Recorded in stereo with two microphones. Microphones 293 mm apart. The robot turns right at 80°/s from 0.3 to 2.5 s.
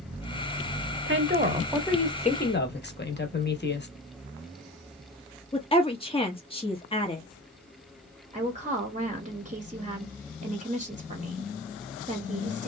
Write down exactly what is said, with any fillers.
Pandora, what are you thinking of? Exclaimed Epimetheus. With every chance she is at it. I will call round in case you have any commissions for me, said Thetis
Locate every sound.
1.1 s a woman speaking: 65° right, 1.0 m; by 3.9 s 50° left, 1.0 m
5.5 s a woman speaking: 15° left (ahead or behind), 1.2 m
8.3 s a woman speaking: 25° right (ahead or behind), 1.0 m